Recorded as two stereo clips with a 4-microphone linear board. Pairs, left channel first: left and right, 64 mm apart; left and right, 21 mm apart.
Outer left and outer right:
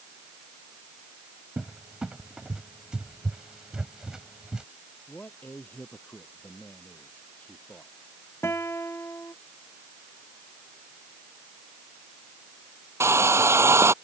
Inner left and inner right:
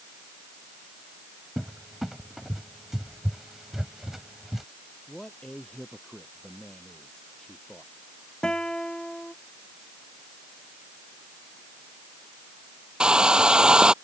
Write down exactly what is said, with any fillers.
What a hypocrite the man is, she thought.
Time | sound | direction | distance
1.6 | a cupboard door | 15° right (ahead or behind) | ?
5.1 | a man speaking | 25° left (ahead or behind) | ?
8.4 | a guitar | 40° left (ahead or behind) | ?
13.0 | a hair dryer | 45° right (ahead or behind) | ?